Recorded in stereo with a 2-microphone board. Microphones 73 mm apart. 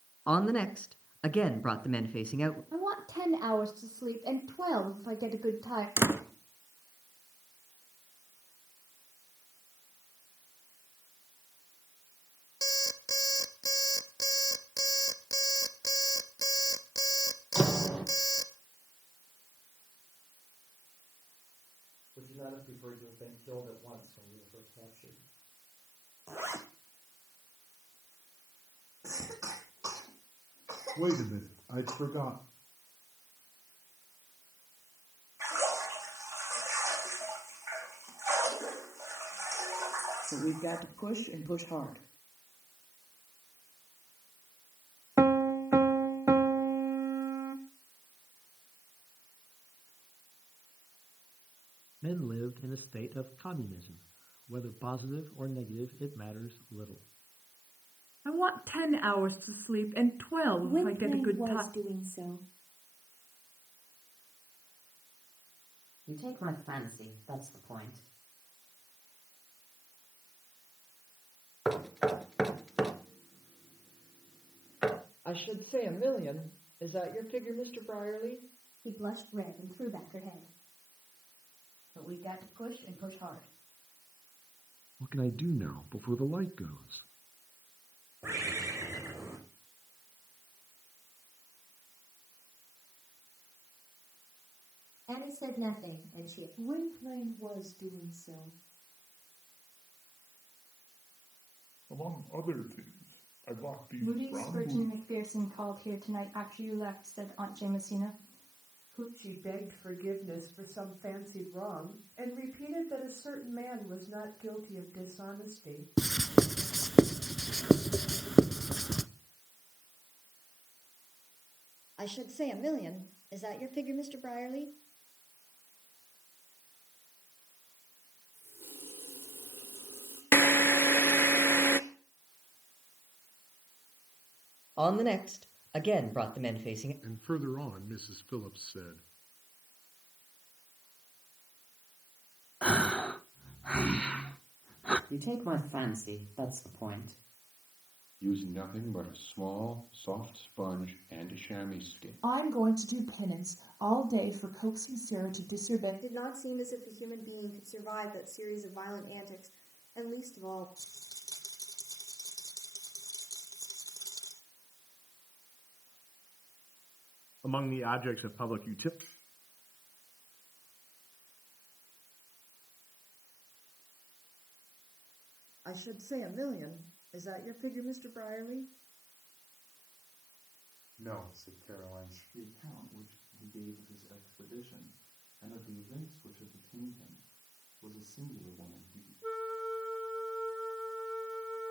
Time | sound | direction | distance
0.3 | a woman speaking | 15° left (ahead or behind) | 1.4 m
2.7 | a woman speaking | 55° right (ahead or behind) | 4 m
6.0 | a door slam | 35° right (ahead or behind) | 1.1 m
12.6 | an alarm clock | 60° left (ahead or behind) | 1.1 m
17.6 | a door slam | 15° left (ahead or behind) | 3.5 m
22.2 | a man speaking | 40° right (ahead or behind) | 7.5 m
26.3 | a zipper | 35° right (ahead or behind) | 3.5 m
29.0 | a cough | 50° right (ahead or behind) | 6 m
31.0 | a man speaking | 55° right (ahead or behind) | 3.5 m
35.4 | a splash | 45° right (ahead or behind) | 4 m
40.3 | a woman speaking | 45° left (ahead or behind) | 3.5 m
45.2 | a piano | 40° right (ahead or behind) | 1.8 m
52.0 | a man speaking | 15° right (ahead or behind) | 1.2 m
58.2 | a woman speaking | 30° right (ahead or behind) | 1.9 m
60.6 | a woman speaking | 35° right (ahead or behind) | 4 m
66.1 | a woman speaking | 75° right (ahead or behind) | 10 m
71.7 | knocking | 5° right (ahead or behind) | 2 m
75.2 | a woman speaking | 20° left (ahead or behind) | 4 m
78.8 | a woman speaking | 50° right (ahead or behind) | 5.5 m
82.0 | a woman speaking | 75° right (ahead or behind) | 8 m
85.0 | a man speaking | 20° right (ahead or behind) | 1.0 m
88.2 | a bird | 40° right (ahead or behind) | 7 m
95.1 | a woman speaking | 50° right (ahead or behind) | 5.5 m
96.6 | a woman speaking | 50° right (ahead or behind) | 7 m
101.9 | a man speaking | 35° left (ahead or behind) | 3 m
104.0 | a woman speaking | 65° right (ahead or behind) | 8 m
109.2 | a woman speaking | 40° right (ahead or behind) | 7.5 m
116.0 | writing | centre (ahead or behind) | 0.5 m
122.0 | a woman speaking | 10° left (ahead or behind) | 3.5 m
128.3 | a running tap | 30° right (ahead or behind) | 3.5 m
130.3 | a drill | 30° left (ahead or behind) | 0.8 m
134.8 | a woman speaking | 15° right (ahead or behind) | 2.5 m
137.0 | a man speaking | 15° right (ahead or behind) | 1.2 m
142.6 | a gasp | 15° left (ahead or behind) | 0.5 m
145.1 | a woman speaking | 35° right (ahead or behind) | 3.5 m
148.2 | a man speaking | 20° left (ahead or behind) | 3.5 m
152.2 | a woman speaking | 65° right (ahead or behind) | 3.5 m
156.0 | a woman speaking | 50° left (ahead or behind) | 3 m
160.8 | a rattle | 55° left (ahead or behind) | 3 m
167.4 | a man speaking | 25° left (ahead or behind) | 1.1 m
169.0 | cutlery clinking | 15° right (ahead or behind) | 5.5 m
175.7 | a woman speaking | 50° right (ahead or behind) | 2.5 m
181.0 | a man speaking | 50° right (ahead or behind) | 6 m
182.3 | a man speaking | 70° right (ahead or behind) | 8.5 m
189.2 | a flute | 5° left (ahead or behind) | 1.8 m